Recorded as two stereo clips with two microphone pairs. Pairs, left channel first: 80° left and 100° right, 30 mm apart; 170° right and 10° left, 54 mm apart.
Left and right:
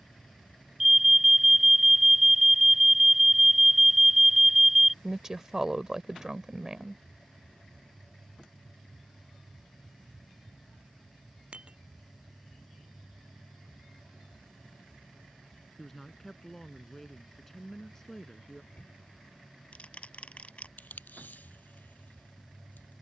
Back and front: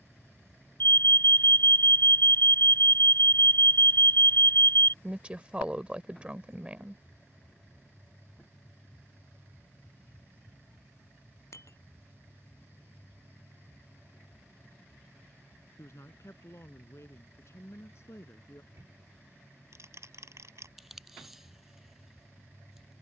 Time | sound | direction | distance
0.8 | an alarm | straight behind | ?
5.0 | a woman speaking | 35° right | ?
11.5 | dishes clattering | 145° right | ?
15.8 | a woman speaking | 160° left | ?
18.7 | ticking | 40° left | ?
20.8 | tape being pulled | 95° left | ?